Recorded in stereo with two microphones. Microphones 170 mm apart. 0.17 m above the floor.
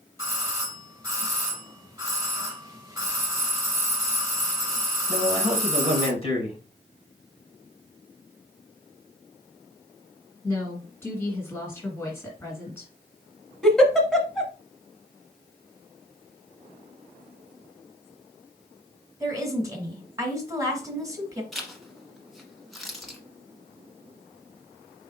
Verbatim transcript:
No, I hosted a one-man theory. No, Duty has lost her voice at present. There isn't any. I used the last in the soup yet.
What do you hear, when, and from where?
0.2 s a doorbell: 20° right (ahead or behind), 1.9 m
5.1 s a man speaking: 35° left (ahead or behind), 1.9 m
10.4 s a woman speaking: 15° left (ahead or behind), 1.9 m
13.6 s a giggle: centre (ahead or behind), 1.1 m
19.2 s a woman speaking: 20° right (ahead or behind), 1.6 m
21.5 s a zipper: centre (ahead or behind), 1.2 m